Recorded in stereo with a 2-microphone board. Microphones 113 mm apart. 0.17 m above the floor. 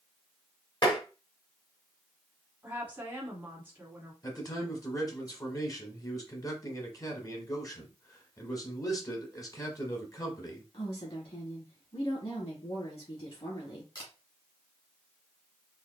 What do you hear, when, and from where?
0.8 s tapping: 40° left (ahead or behind), 2 m
2.6 s a woman speaking: 15° right (ahead or behind), 1.5 m
4.2 s a man speaking: 30° left (ahead or behind), 1.3 m
10.7 s a woman speaking: 55° left (ahead or behind), 2.5 m
13.9 s a camera shutter: 40° left (ahead or behind), 2.5 m